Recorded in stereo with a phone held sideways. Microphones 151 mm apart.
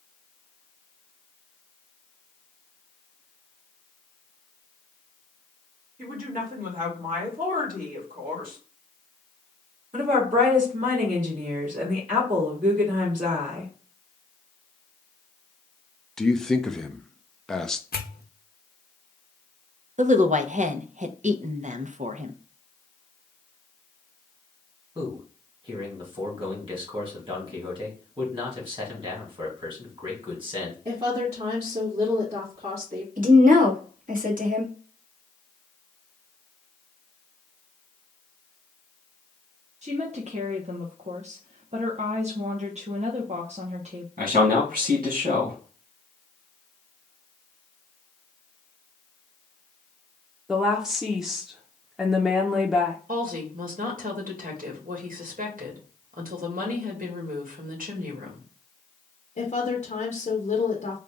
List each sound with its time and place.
6.0 s a woman speaking: 65° right (ahead or behind), 2 m
9.9 s a woman speaking: 55° right (ahead or behind), 2.5 m
16.2 s a man speaking: 5° left (ahead or behind), 0.5 m
17.9 s a pop: 85° left, 0.8 m
20.0 s a woman speaking: 55° right (ahead or behind), 0.5 m
24.9 s a man speaking: 35° right (ahead or behind), 1.8 m
30.9 s a woman speaking: 40° right (ahead or behind), 2 m
33.2 s a woman speaking: 65° right (ahead or behind), 1.5 m
39.8 s a woman speaking: 45° right (ahead or behind), 0.7 m
44.2 s a man speaking: 75° right (ahead or behind), 1.5 m
50.5 s a woman speaking: centre (ahead or behind), 0.6 m
53.1 s a woman speaking: 65° right (ahead or behind), 1.6 m
59.4 s a woman speaking: 45° left (ahead or behind), 0.8 m